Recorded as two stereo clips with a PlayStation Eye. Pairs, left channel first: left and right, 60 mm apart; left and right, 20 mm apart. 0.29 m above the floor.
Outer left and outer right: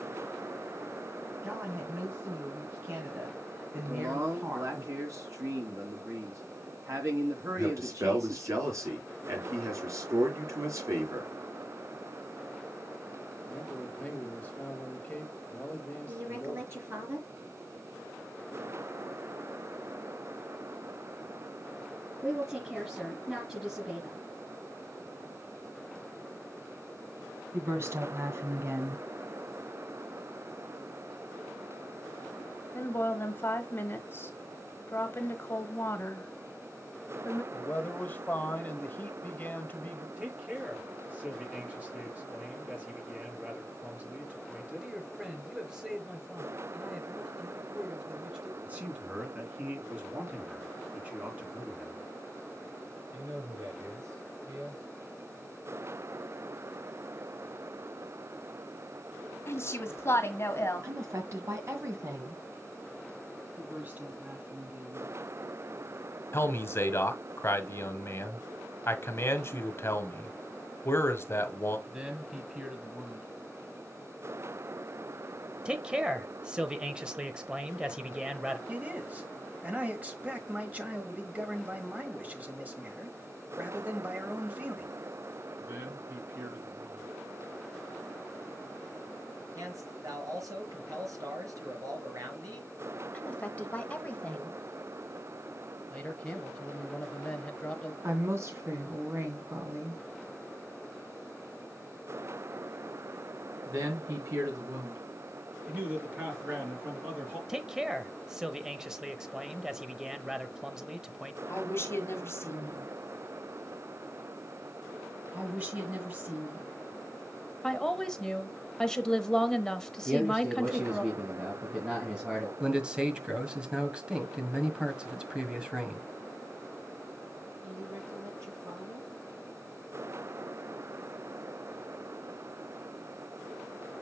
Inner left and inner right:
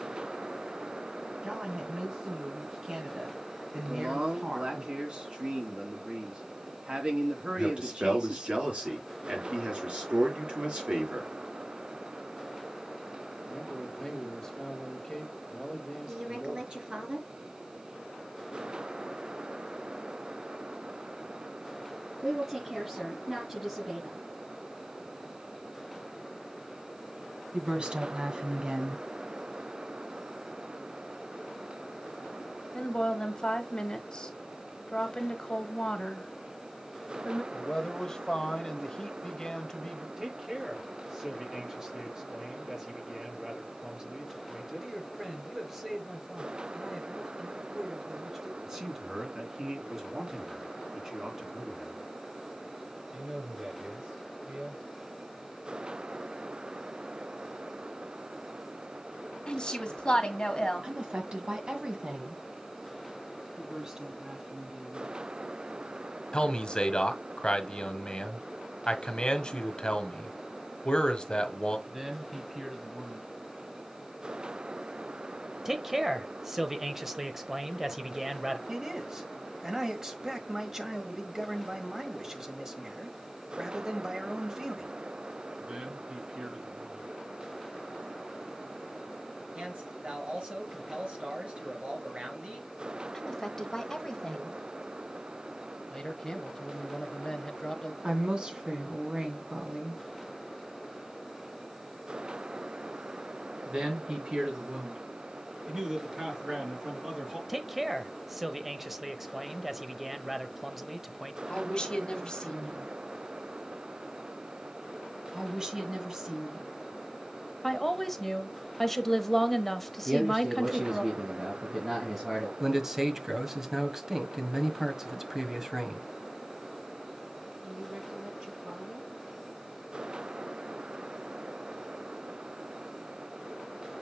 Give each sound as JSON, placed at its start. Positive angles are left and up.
{"t": 1.4, "sound": "a woman speaking", "side_deg": -40, "distance_m": 2.5}
{"t": 3.9, "sound": "a man speaking", "side_deg": -60, "distance_m": 3.0}
{"t": 7.6, "sound": "a man speaking", "side_deg": -65, "distance_m": 4.5}
{"t": 13.5, "sound": "a man speaking", "side_deg": 25, "distance_m": 1.7}
{"t": 16.1, "sound": "a woman speaking", "side_deg": -45, "distance_m": 4.0}
{"t": 22.2, "sound": "a woman speaking", "side_deg": -10, "distance_m": 4.0}
{"t": 27.5, "sound": "a woman speaking", "side_deg": -50, "distance_m": 2.0}
{"t": 32.7, "sound": "a woman speaking", "side_deg": 40, "distance_m": 1.7}
{"t": 37.5, "sound": "a man speaking", "side_deg": 30, "distance_m": 1.0}
{"t": 40.2, "sound": "a man speaking", "side_deg": -25, "distance_m": 4.5}
{"t": 44.8, "sound": "a man speaking", "side_deg": -15, "distance_m": 4.0}
{"t": 48.6, "sound": "a man speaking", "side_deg": -25, "distance_m": 3.5}
{"t": 53.1, "sound": "a man speaking", "side_deg": -60, "distance_m": 6.0}
{"t": 59.5, "sound": "a woman speaking", "side_deg": 45, "distance_m": 2.0}
{"t": 60.8, "sound": "a woman speaking", "side_deg": -55, "distance_m": 1.7}
{"t": 63.6, "sound": "a woman speaking", "side_deg": -35, "distance_m": 3.0}
{"t": 66.3, "sound": "a man speaking", "side_deg": 45, "distance_m": 1.3}
{"t": 71.9, "sound": "a man speaking", "side_deg": -15, "distance_m": 2.0}
{"t": 75.7, "sound": "a man speaking", "side_deg": -15, "distance_m": 1.0}
{"t": 78.7, "sound": "a man speaking", "side_deg": -30, "distance_m": 1.7}
{"t": 85.6, "sound": "a man speaking", "side_deg": -45, "distance_m": 4.0}
{"t": 89.5, "sound": "a man speaking", "side_deg": -75, "distance_m": 4.0}
{"t": 93.1, "sound": "a woman speaking", "side_deg": 25, "distance_m": 1.2}
{"t": 95.9, "sound": "a man speaking", "side_deg": 15, "distance_m": 1.2}
{"t": 98.0, "sound": "a woman speaking", "side_deg": -50, "distance_m": 2.5}
{"t": 103.7, "sound": "a man speaking", "side_deg": -60, "distance_m": 2.5}
{"t": 105.7, "sound": "a man speaking", "side_deg": -30, "distance_m": 4.5}
{"t": 107.5, "sound": "a man speaking", "side_deg": -10, "distance_m": 0.9}
{"t": 111.5, "sound": "a woman speaking", "side_deg": 45, "distance_m": 2.0}
{"t": 115.3, "sound": "a woman speaking", "side_deg": -35, "distance_m": 2.5}
{"t": 117.6, "sound": "a woman speaking", "side_deg": 10, "distance_m": 1.0}
{"t": 120.0, "sound": "a man speaking", "side_deg": -15, "distance_m": 2.5}
{"t": 122.6, "sound": "a man speaking", "side_deg": -15, "distance_m": 1.6}
{"t": 127.6, "sound": "a woman speaking", "side_deg": -50, "distance_m": 5.5}